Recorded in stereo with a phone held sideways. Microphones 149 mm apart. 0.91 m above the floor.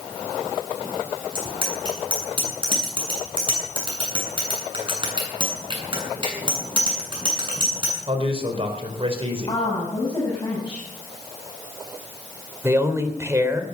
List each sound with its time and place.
1.4 s a bicycle bell: 35° right (ahead or behind), 7.5 m
8.1 s a man speaking: 40° right (ahead or behind), 4 m
9.5 s a woman speaking: 30° left (ahead or behind), 7.5 m
12.6 s a man speaking: 20° right (ahead or behind), 3 m